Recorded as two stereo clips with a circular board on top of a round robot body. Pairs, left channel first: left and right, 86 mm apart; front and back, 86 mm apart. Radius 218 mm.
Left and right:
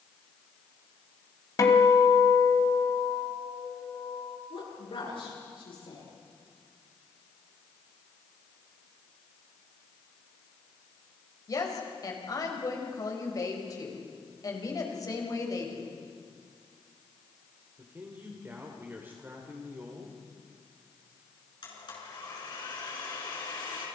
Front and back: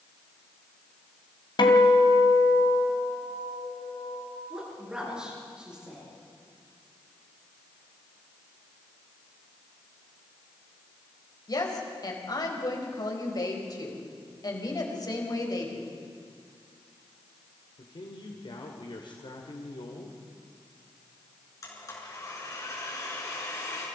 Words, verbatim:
"What rubbish!" she said. Yes, and I'm going to call you babe too, and mean it the same way they do. Begin you doubt we are strappingly old?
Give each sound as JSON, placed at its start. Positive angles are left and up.
{"t": 1.6, "sound": "a guitar", "azimuth_deg": 35, "distance_m": 2.5}
{"t": 4.5, "sound": "a woman speaking", "azimuth_deg": 100, "distance_m": 9.0}
{"t": 11.5, "sound": "a woman speaking", "azimuth_deg": 40, "distance_m": 4.5}
{"t": 17.8, "sound": "a man speaking", "azimuth_deg": -25, "distance_m": 2.5}
{"t": 21.6, "sound": "a blender", "azimuth_deg": 50, "distance_m": 6.0}